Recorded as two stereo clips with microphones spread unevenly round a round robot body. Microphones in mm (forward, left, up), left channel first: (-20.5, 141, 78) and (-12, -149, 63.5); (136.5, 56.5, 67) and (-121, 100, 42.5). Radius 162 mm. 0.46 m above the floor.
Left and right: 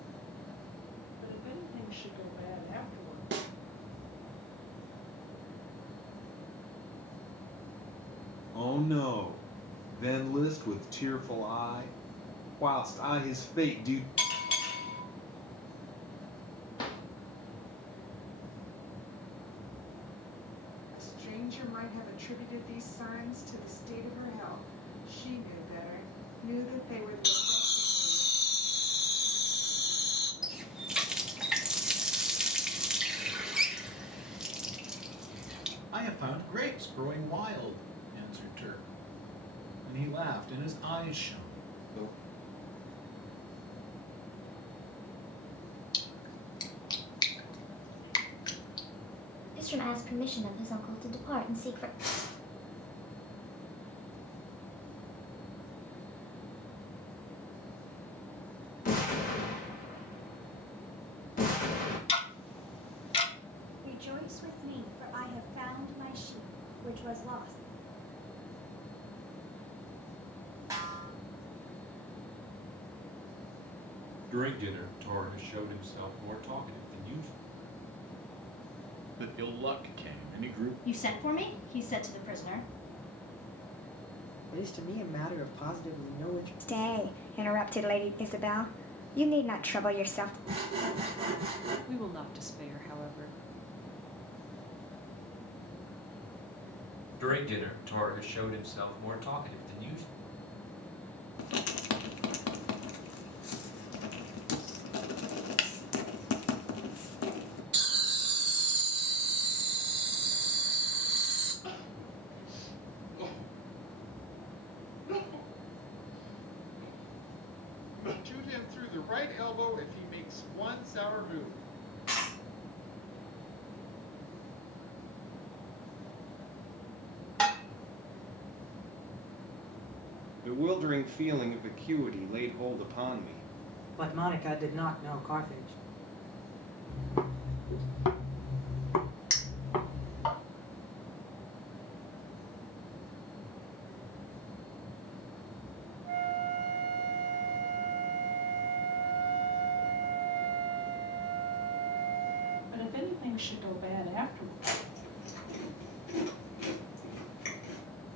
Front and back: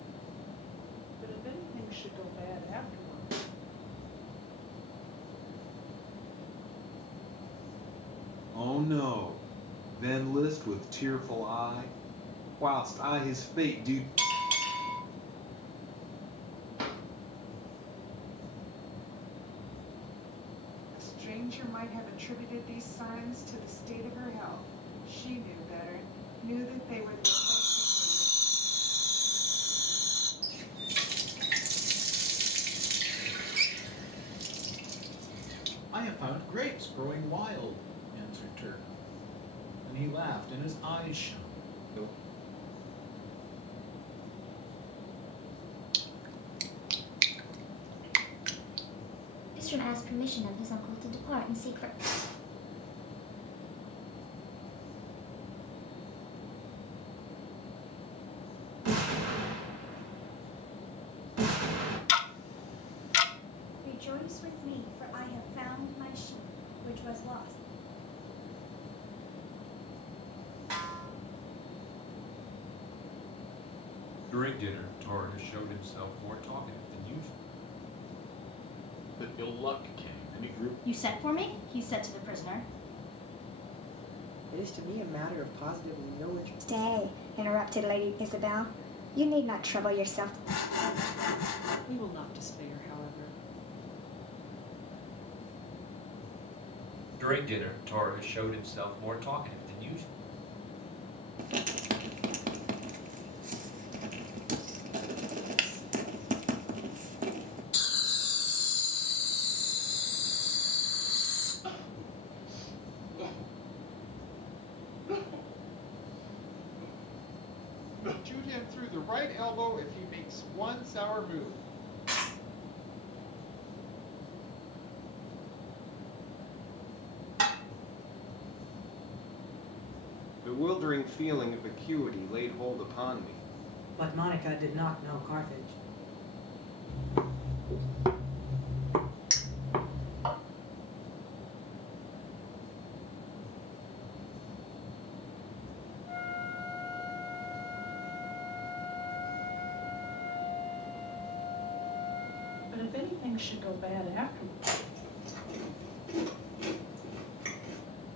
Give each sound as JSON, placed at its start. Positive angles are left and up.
{"t": 1.2, "sound": "a woman speaking", "azimuth_deg": 100, "distance_m": 2.0}
{"t": 3.3, "sound": "a snare drum", "azimuth_deg": -135, "distance_m": 0.8}
{"t": 8.5, "sound": "a man speaking", "azimuth_deg": 155, "distance_m": 0.9}
{"t": 14.2, "sound": "a bell", "azimuth_deg": 145, "distance_m": 1.8}
{"t": 16.8, "sound": "a drawer", "azimuth_deg": 165, "distance_m": 1.2}
{"t": 20.9, "sound": "a woman speaking", "azimuth_deg": 115, "distance_m": 3.0}
{"t": 27.2, "sound": "laughter", "azimuth_deg": 75, "distance_m": 0.8}
{"t": 30.4, "sound": "a running tap", "azimuth_deg": -170, "distance_m": 0.5}
{"t": 35.9, "sound": "a man speaking", "azimuth_deg": -140, "distance_m": 1.6}
{"t": 42.0, "sound": "a microwave", "azimuth_deg": 155, "distance_m": 1.6}
{"t": 45.9, "sound": "a splash", "azimuth_deg": 170, "distance_m": 0.5}
{"t": 49.6, "sound": "a woman speaking", "azimuth_deg": 5, "distance_m": 1.1}
{"t": 52.0, "sound": "a whoosh", "azimuth_deg": 135, "distance_m": 3.5}
{"t": 58.9, "sound": "an explosion", "azimuth_deg": 155, "distance_m": 1.4}
{"t": 62.1, "sound": "ticking", "azimuth_deg": 20, "distance_m": 0.5}
{"t": 63.8, "sound": "a woman speaking", "azimuth_deg": -45, "distance_m": 1.2}
{"t": 70.7, "sound": "a snare drum", "azimuth_deg": -170, "distance_m": 1.0}
{"t": 74.3, "sound": "a man speaking", "azimuth_deg": -40, "distance_m": 1.6}
{"t": 79.2, "sound": "a man speaking", "azimuth_deg": -80, "distance_m": 0.8}
{"t": 80.8, "sound": "a woman speaking", "azimuth_deg": 55, "distance_m": 1.3}
{"t": 84.5, "sound": "a man speaking", "azimuth_deg": 155, "distance_m": 1.1}
{"t": 86.6, "sound": "a woman speaking", "azimuth_deg": 175, "distance_m": 0.7}
{"t": 90.5, "sound": "sawing", "azimuth_deg": -15, "distance_m": 0.5}
{"t": 91.9, "sound": "a woman speaking", "azimuth_deg": -10, "distance_m": 0.7}
{"t": 97.2, "sound": "a man speaking", "azimuth_deg": 120, "distance_m": 2.5}
{"t": 101.4, "sound": "writing", "azimuth_deg": 120, "distance_m": 0.6}
{"t": 107.7, "sound": "laughter", "azimuth_deg": -50, "distance_m": 1.1}
{"t": 111.6, "sound": "crying", "azimuth_deg": 140, "distance_m": 3.0}
{"t": 118.2, "sound": "a woman speaking", "azimuth_deg": 65, "distance_m": 1.0}
{"t": 122.1, "sound": "a dropped coin", "azimuth_deg": 120, "distance_m": 3.0}
{"t": 127.4, "sound": "dishes clattering", "azimuth_deg": 180, "distance_m": 1.1}
{"t": 130.4, "sound": "a man speaking", "azimuth_deg": -75, "distance_m": 0.8}
{"t": 134.0, "sound": "a man speaking", "azimuth_deg": 175, "distance_m": 1.7}
{"t": 136.9, "sound": "footsteps", "azimuth_deg": -10, "distance_m": 0.5}
{"t": 139.3, "sound": "a clink", "azimuth_deg": 110, "distance_m": 2.5}
{"t": 146.1, "sound": "a flute", "azimuth_deg": -75, "distance_m": 0.8}
{"t": 152.7, "sound": "a woman speaking", "azimuth_deg": -160, "distance_m": 1.8}
{"t": 154.6, "sound": "chewing", "azimuth_deg": 105, "distance_m": 2.5}